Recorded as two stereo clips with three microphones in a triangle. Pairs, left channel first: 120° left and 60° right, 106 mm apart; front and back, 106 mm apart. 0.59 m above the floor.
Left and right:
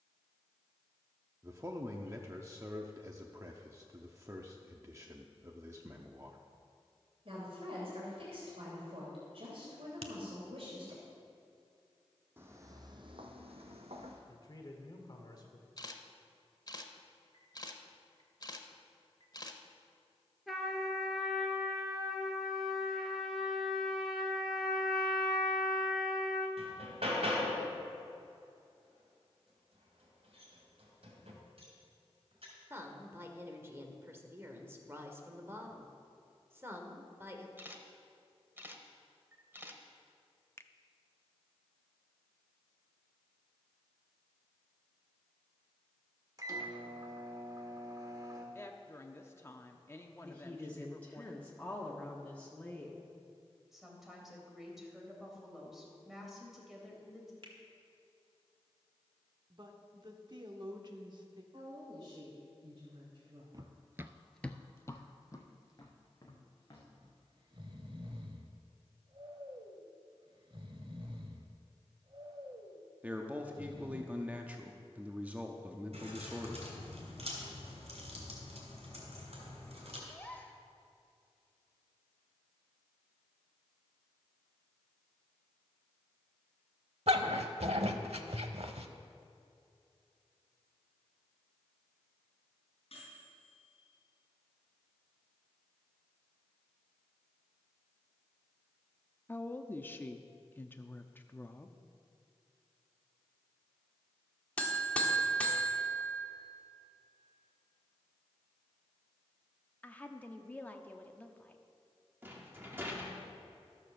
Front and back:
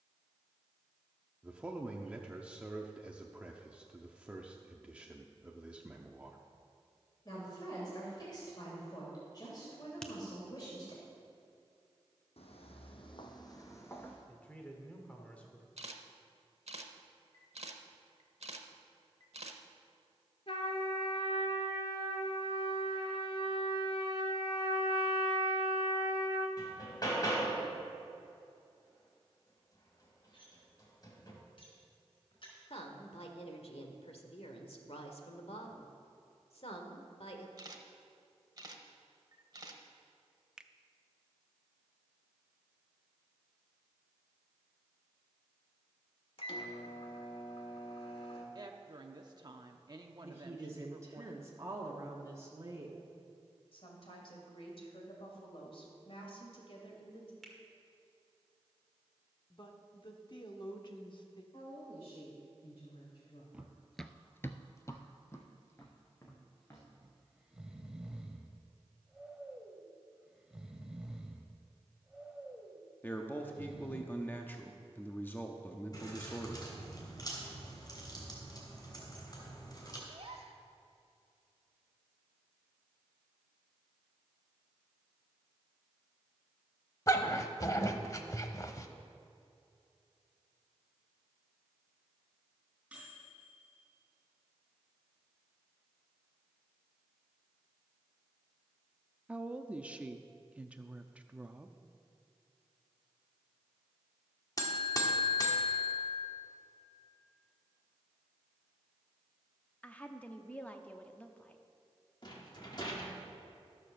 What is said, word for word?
The following letter served as a preface to the first edition of this memoir. Now the threads are fixed by the foot just where the muscle wishes to. He treated newcomers with Some, by energy and perseverance, rise from the bottom. Some, by... If, during this time, anyone the heat is intense all around this lake. Sometimes a great herd of buffaloes massing together in the... But the theologians think... How old is she? Interrupt Rock. They are both equally unnatural and the result of mental disorder. How old is she? Interrupted Rob. I hadn't any real idea what it looked like.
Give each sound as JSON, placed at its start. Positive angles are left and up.
{"t": 1.4, "sound": "a man speaking", "azimuth_deg": -110, "distance_m": 0.7}
{"t": 7.2, "sound": "a woman speaking", "azimuth_deg": -45, "distance_m": 3.0}
{"t": 10.0, "sound": "a finger snap", "azimuth_deg": -80, "distance_m": 1.2}
{"t": 12.4, "sound": "footsteps", "azimuth_deg": 5, "distance_m": 1.6}
{"t": 14.3, "sound": "a man speaking", "azimuth_deg": 75, "distance_m": 1.3}
{"t": 15.8, "sound": "a camera shutter", "azimuth_deg": 170, "distance_m": 0.9}
{"t": 20.5, "sound": "a trumpet", "azimuth_deg": 30, "distance_m": 1.6}
{"t": 26.6, "sound": "hammering", "azimuth_deg": -50, "distance_m": 2.5}
{"t": 30.3, "sound": "cutlery clinking", "azimuth_deg": -35, "distance_m": 4.5}
{"t": 32.7, "sound": "a woman speaking", "azimuth_deg": 5, "distance_m": 1.6}
{"t": 37.6, "sound": "a camera shutter", "azimuth_deg": -130, "distance_m": 1.1}
{"t": 40.6, "sound": "a finger snap", "azimuth_deg": 105, "distance_m": 0.5}
{"t": 46.4, "sound": "a microwave", "azimuth_deg": -10, "distance_m": 1.3}
{"t": 48.5, "sound": "a woman speaking", "azimuth_deg": 170, "distance_m": 0.7}
{"t": 50.2, "sound": "a woman speaking", "azimuth_deg": 180, "distance_m": 1.3}
{"t": 53.7, "sound": "a woman speaking", "azimuth_deg": 25, "distance_m": 3.0}
{"t": 57.4, "sound": "a finger snap", "azimuth_deg": -90, "distance_m": 1.9}
{"t": 59.5, "sound": "a woman speaking", "azimuth_deg": -25, "distance_m": 1.2}
{"t": 61.5, "sound": "a woman speaking", "azimuth_deg": -25, "distance_m": 3.0}
{"t": 63.5, "sound": "running footsteps", "azimuth_deg": -105, "distance_m": 0.9}
{"t": 67.0, "sound": "snoring", "azimuth_deg": -95, "distance_m": 1.1}
{"t": 73.0, "sound": "a man speaking", "azimuth_deg": -20, "distance_m": 0.8}
{"t": 75.9, "sound": "keys jangling", "azimuth_deg": -50, "distance_m": 3.0}
{"t": 80.1, "sound": "a gasp", "azimuth_deg": -165, "distance_m": 1.1}
{"t": 87.1, "sound": "a dog barking", "azimuth_deg": -55, "distance_m": 0.8}
{"t": 92.9, "sound": "a microwave", "azimuth_deg": 100, "distance_m": 4.5}
{"t": 99.3, "sound": "a woman speaking", "azimuth_deg": 130, "distance_m": 0.6}
{"t": 104.6, "sound": "a buzzer", "azimuth_deg": 45, "distance_m": 1.5}
{"t": 109.8, "sound": "a woman speaking", "azimuth_deg": 60, "distance_m": 0.8}
{"t": 112.2, "sound": "a rattle", "azimuth_deg": 0, "distance_m": 1.6}